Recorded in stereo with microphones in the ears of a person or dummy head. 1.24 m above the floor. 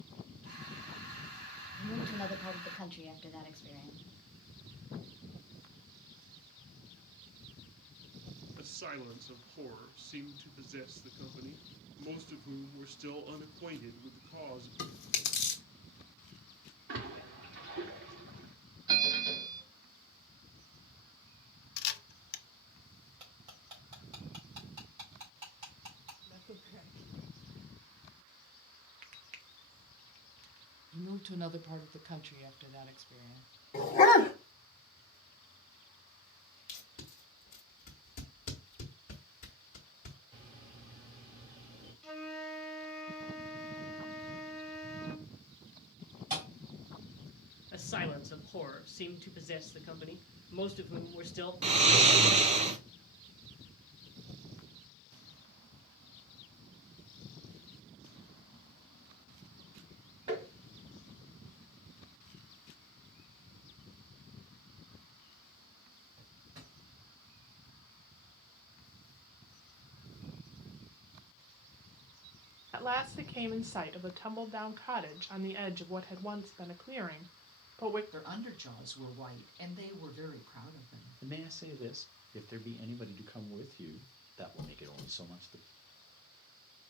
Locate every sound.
0.4 s breathing: 40° right (ahead or behind), 2.5 m
1.8 s a woman speaking: 5° left (ahead or behind), 1.4 m
8.6 s a man speaking: 45° right (ahead or behind), 0.8 m
14.8 s chewing: 60° left (ahead or behind), 1.3 m
16.9 s a splash: 65° right (ahead or behind), 1.5 m
18.9 s a bell: 25° right (ahead or behind), 0.9 m
21.8 s a camera shutter: 50° left (ahead or behind), 0.8 m
23.2 s cutlery clinking: 35° right (ahead or behind), 2.5 m
26.3 s a crack: 45° right (ahead or behind), 0.7 m
30.9 s a woman speaking: 40° right (ahead or behind), 0.8 m
33.7 s a dog barking: 30° left (ahead or behind), 0.9 m
36.7 s tape being pulled: 45° left (ahead or behind), 1.3 m
40.3 s a bird: 30° right (ahead or behind), 1.9 m
42.0 s a flute: centre (ahead or behind), 0.6 m
46.3 s a thud: 30° right (ahead or behind), 2 m
47.7 s a man speaking: 50° left (ahead or behind), 0.8 m
51.6 s snoring: 35° right (ahead or behind), 0.6 m
60.3 s tapping: 30° right (ahead or behind), 2 m
66.2 s a drawer: 45° right (ahead or behind), 3 m
72.7 s a woman speaking: 15° right (ahead or behind), 0.6 m
78.1 s a woman speaking: 25° right (ahead or behind), 2 m
81.2 s a man speaking: 15° right (ahead or behind), 0.8 m
84.6 s a squeak: 75° left (ahead or behind), 1.0 m